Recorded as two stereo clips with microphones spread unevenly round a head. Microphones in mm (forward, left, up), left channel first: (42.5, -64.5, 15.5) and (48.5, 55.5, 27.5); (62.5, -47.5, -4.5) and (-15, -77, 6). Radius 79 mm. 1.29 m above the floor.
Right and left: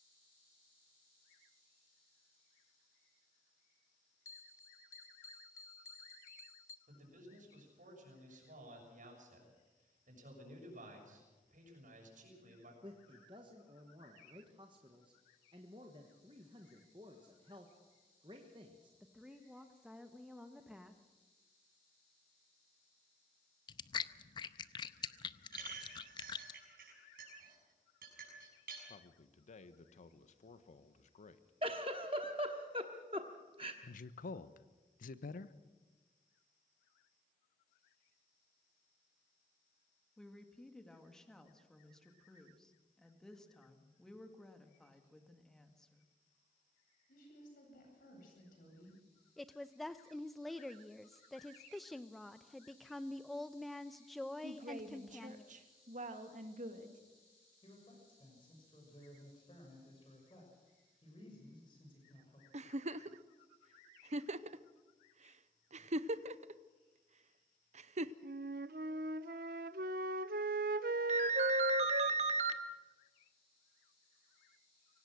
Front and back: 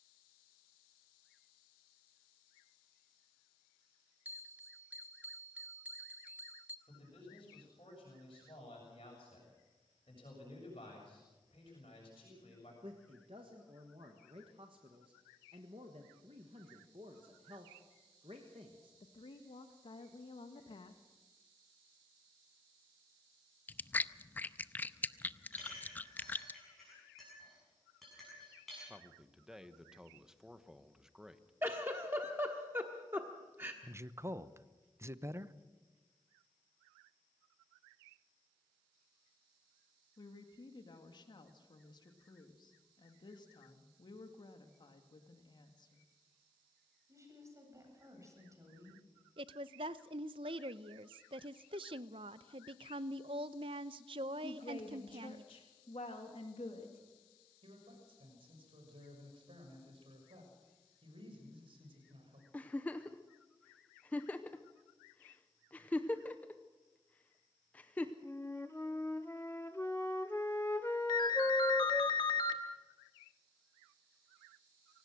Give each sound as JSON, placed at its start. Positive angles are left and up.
{"t": 4.2, "sound": "a bell", "azimuth_deg": -150, "distance_m": 0.6}
{"t": 6.9, "sound": "a man speaking", "azimuth_deg": 75, "distance_m": 6.5}
{"t": 12.8, "sound": "a man speaking", "azimuth_deg": 145, "distance_m": 1.4}
{"t": 19.0, "sound": "a woman speaking", "azimuth_deg": 5, "distance_m": 1.2}
{"t": 23.7, "sound": "chewing", "azimuth_deg": -45, "distance_m": 0.7}
{"t": 25.5, "sound": "a clink", "azimuth_deg": 110, "distance_m": 6.5}
{"t": 28.9, "sound": "a man speaking", "azimuth_deg": -75, "distance_m": 1.4}
{"t": 31.6, "sound": "a giggle", "azimuth_deg": 135, "distance_m": 1.2}
{"t": 33.8, "sound": "a man speaking", "azimuth_deg": -100, "distance_m": 0.9}
{"t": 40.2, "sound": "a woman speaking", "azimuth_deg": -5, "distance_m": 2.0}
{"t": 47.1, "sound": "a woman speaking", "azimuth_deg": -110, "distance_m": 9.0}
{"t": 49.4, "sound": "a woman speaking", "azimuth_deg": 175, "distance_m": 0.6}
{"t": 54.4, "sound": "a woman speaking", "azimuth_deg": 70, "distance_m": 2.0}
{"t": 57.6, "sound": "a man speaking", "azimuth_deg": -155, "distance_m": 6.5}
{"t": 62.5, "sound": "a giggle", "azimuth_deg": 90, "distance_m": 0.7}
{"t": 68.2, "sound": "a flute", "azimuth_deg": 100, "distance_m": 0.6}
{"t": 71.1, "sound": "a ringtone", "azimuth_deg": 75, "distance_m": 1.1}